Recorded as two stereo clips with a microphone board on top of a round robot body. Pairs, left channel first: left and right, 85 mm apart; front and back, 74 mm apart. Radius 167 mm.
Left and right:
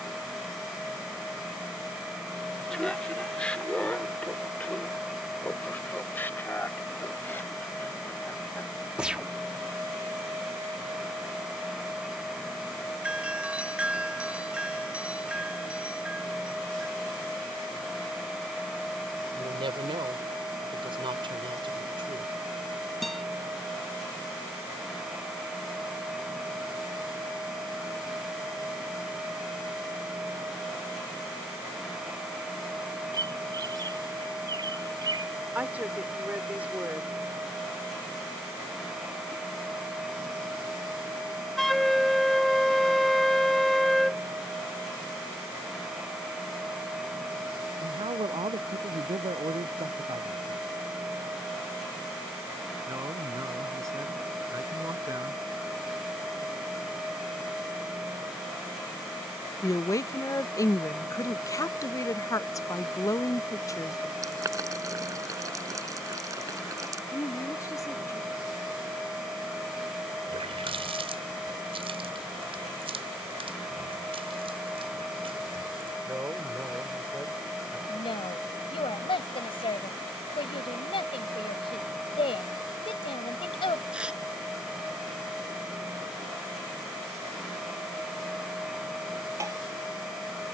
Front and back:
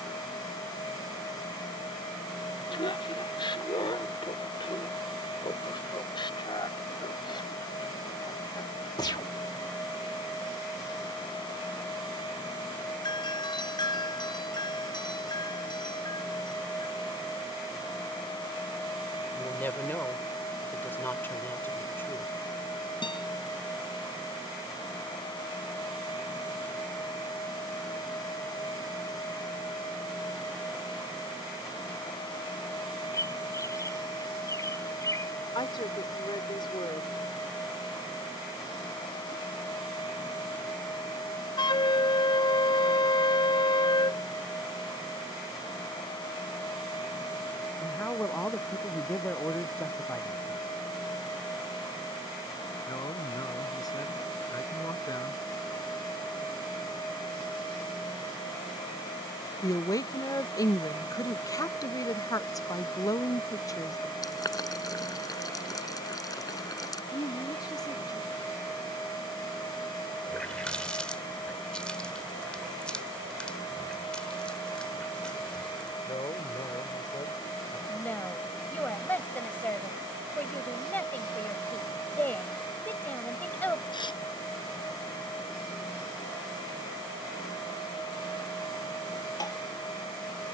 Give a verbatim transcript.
You'll never know if it does not turn out to be true. I took it and read these words. And how will all the people who give their orders justify themselves? No, no, he said. I can walk down. The Awakener of England could have captivated hearts by glowing pictures of... Can you manage to see the truth? No, no, he said. No, you are less than a servant, for you do nothing for your king. There, sit down and think over it.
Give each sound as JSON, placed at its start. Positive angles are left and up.
{"t": 2.7, "sound": "laughter", "azimuth_deg": 5}
{"t": 9.0, "sound": "a gunshot", "azimuth_deg": -15}
{"t": 13.0, "sound": "a doorbell", "azimuth_deg": -15}
{"t": 19.3, "sound": "a woman speaking", "azimuth_deg": -65}
{"t": 23.0, "sound": "a guitar", "azimuth_deg": 0}
{"t": 33.1, "sound": "a bird", "azimuth_deg": -45}
{"t": 35.5, "sound": "a woman speaking", "azimuth_deg": -15}
{"t": 41.6, "sound": "a flute", "azimuth_deg": 0}
{"t": 47.8, "sound": "a man speaking", "azimuth_deg": -70}
{"t": 52.9, "sound": "a man speaking", "azimuth_deg": -35}
{"t": 59.6, "sound": "a woman speaking", "azimuth_deg": 40}
{"t": 64.2, "sound": "boiling", "azimuth_deg": -40}
{"t": 67.1, "sound": "a woman speaking", "azimuth_deg": 35}
{"t": 70.3, "sound": "a running tap", "azimuth_deg": -80}
{"t": 76.1, "sound": "a man speaking", "azimuth_deg": -20}
{"t": 77.9, "sound": "a woman speaking", "azimuth_deg": 70}
{"t": 83.9, "sound": "tearing paper", "azimuth_deg": -10}
{"t": 89.4, "sound": "tapping", "azimuth_deg": -35}